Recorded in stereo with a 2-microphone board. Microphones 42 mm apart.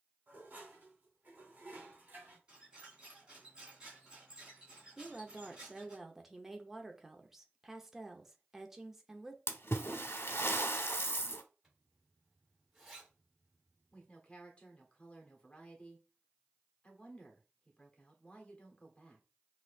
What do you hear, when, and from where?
0.3 s dishes clattering: 40° right (ahead or behind), 2 m
2.5 s a squeak: 20° right (ahead or behind), 3 m
5.0 s a woman speaking: 10° right (ahead or behind), 0.7 m
9.5 s a splash: 75° left (ahead or behind), 0.7 m
11.6 s a zipper: 15° right (ahead or behind), 3 m
13.9 s a woman speaking: 25° left (ahead or behind), 1.2 m